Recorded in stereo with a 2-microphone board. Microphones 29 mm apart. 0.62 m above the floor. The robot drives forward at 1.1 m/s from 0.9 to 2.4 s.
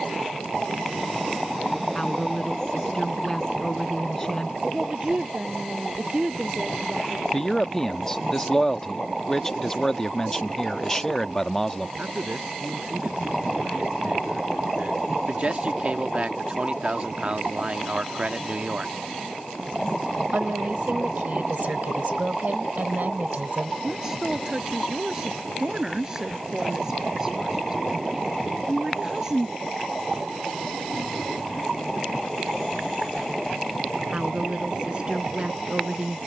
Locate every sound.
1.9 s a woman speaking: 15° left (ahead or behind)
4.6 s a woman speaking: 30° right (ahead or behind)
7.3 s a man speaking: 15° left (ahead or behind)
12.0 s a man speaking: 60° right (ahead or behind)
15.3 s a man speaking: 45° right (ahead or behind)
20.3 s a woman speaking: 70° right (ahead or behind)
23.8 s a woman speaking: 20° right (ahead or behind)
34.1 s a woman speaking: 35° right (ahead or behind)